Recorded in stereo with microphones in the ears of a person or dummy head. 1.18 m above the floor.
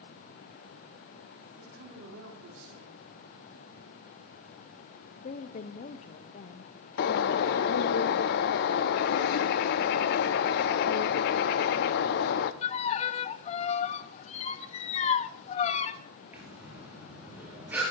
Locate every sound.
1.6 s a woman speaking: 80° right, 3.5 m
5.2 s a woman speaking: 45° left (ahead or behind), 0.6 m
7.0 s a bird: 50° left (ahead or behind), 0.7 m
12.6 s a violin: 35° left (ahead or behind), 0.7 m
16.3 s breathing: 5° right (ahead or behind), 6.5 m